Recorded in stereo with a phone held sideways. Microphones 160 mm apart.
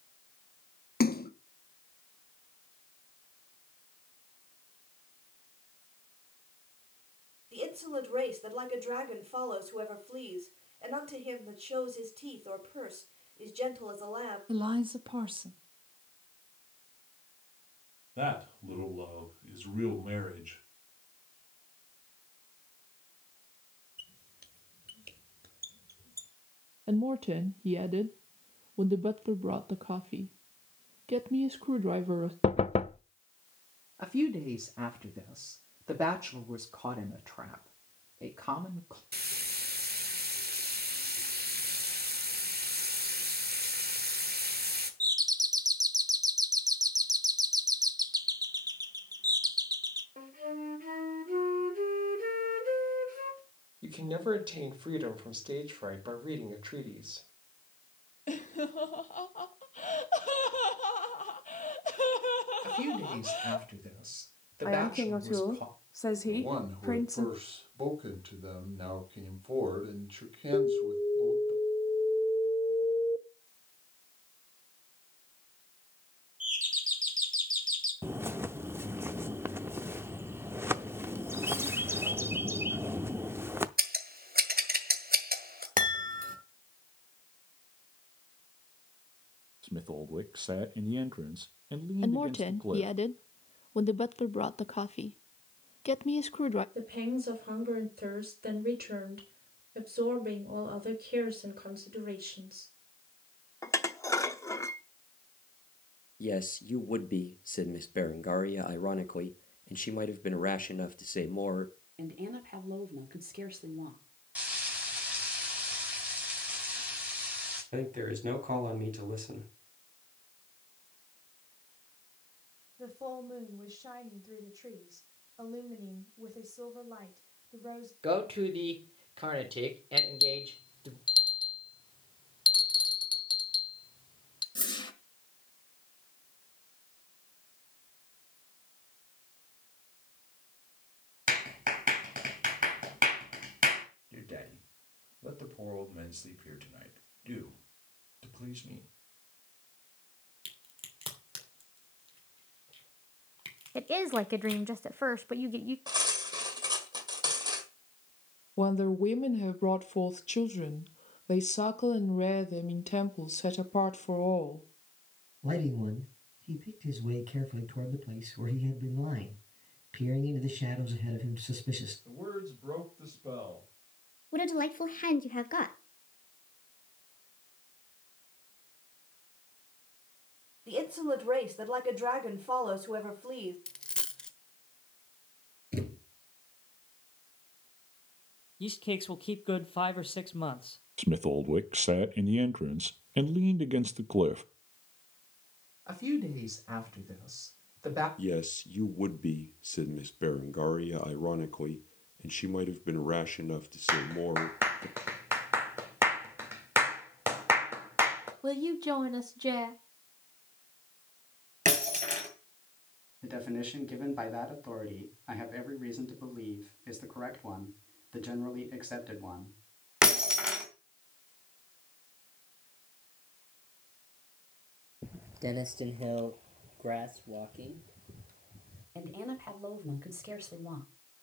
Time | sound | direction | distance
1.0 | a splash | 75° left (ahead or behind) | 0.9 m
7.5 | a woman speaking | 40° right (ahead or behind) | 4 m
14.5 | a woman speaking | 35° right (ahead or behind) | 1.4 m
18.2 | a man speaking | 55° right (ahead or behind) | 4.5 m
24.0 | a squeak | 80° right | 1.5 m
26.9 | a woman speaking | 45° right (ahead or behind) | 0.6 m
32.4 | knocking | 40° left (ahead or behind) | 0.6 m
34.0 | a woman speaking | 20° right (ahead or behind) | 2 m
39.1 | frying | 85° right | 1.6 m
45.0 | a doorbell | 25° right (ahead or behind) | 0.8 m
50.2 | a flute | 60° right (ahead or behind) | 2.5 m
53.8 | a man speaking | 30° right (ahead or behind) | 4 m
58.3 | laughter | 50° left (ahead or behind) | 0.9 m
62.6 | a woman speaking | 65° right (ahead or behind) | 4 m
64.7 | a woman speaking | 20° left (ahead or behind) | 1.2 m
66.3 | a man speaking | 35° right (ahead or behind) | 4 m
70.5 | an alarm | 30° left (ahead or behind) | 1.1 m
76.4 | a doorbell | 50° right (ahead or behind) | 2.5 m
78.0 | a bird | 15° right (ahead or behind) | 0.6 m
83.8 | scissors | 70° right (ahead or behind) | 1.4 m
85.8 | a chime | 55° right (ahead or behind) | 1.9 m
89.6 | a man speaking | 30° right (ahead or behind) | 0.9 m
92.0 | a woman speaking | 45° left (ahead or behind) | 0.5 m
96.8 | a woman speaking | 80° right | 3.5 m
103.6 | dishes clattering | 20° left (ahead or behind) | 1.1 m
106.2 | a man speaking | 60° left (ahead or behind) | 1.2 m
112.0 | a woman speaking | 75° right (ahead or behind) | 3 m
114.3 | frying | 10° right (ahead or behind) | 5.5 m
117.7 | a man speaking | 60° right (ahead or behind) | 4.5 m
122.8 | a woman speaking | 25° right (ahead or behind) | 5 m
128.0 | a man speaking | 35° right (ahead or behind) | 3 m
130.0 | a bell | 30° left (ahead or behind) | 0.7 m
134.6 | a whoosh | 30° left (ahead or behind) | 1.2 m
141.3 | a clap | 60° right (ahead or behind) | 5 m
144.1 | a man speaking | 55° right (ahead or behind) | 4.5 m
150.4 | a crack | 35° right (ahead or behind) | 3 m
153.8 | a woman speaking | 15° right (ahead or behind) | 0.7 m
155.9 | cutlery clinking | 25° right (ahead or behind) | 1.8 m
158.6 | a woman speaking | 45° left (ahead or behind) | 1.2 m
165.4 | a man speaking | 50° right (ahead or behind) | 6 m
172.1 | a man speaking | 20° right (ahead or behind) | 4.5 m
174.3 | a woman speaking | 60° left (ahead or behind) | 1.3 m
180.7 | a woman speaking | 30° right (ahead or behind) | 3.5 m
183.7 | a dropped coin | 5° left (ahead or behind) | 0.9 m
185.7 | a thud | 70° right (ahead or behind) | 3 m
188.6 | a man speaking | 35° left (ahead or behind) | 0.8 m
191.0 | a man speaking | 45° right (ahead or behind) | 0.7 m
195.9 | a woman speaking | 20° right (ahead or behind) | 5 m
198.2 | a man speaking | 55° left (ahead or behind) | 0.8 m
203.9 | a clap | 15° right (ahead or behind) | 2.5 m
208.4 | a woman speaking | 25° right (ahead or behind) | 1.9 m
211.7 | breaking glass | 50° right (ahead or behind) | 6.5 m
213.2 | a man speaking | 10° right (ahead or behind) | 6 m
220.0 | breaking glass | 5° right (ahead or behind) | 4 m
225.0 | footsteps | 5° right (ahead or behind) | 0.9 m
228.9 | a woman speaking | 15° right (ahead or behind) | 4 m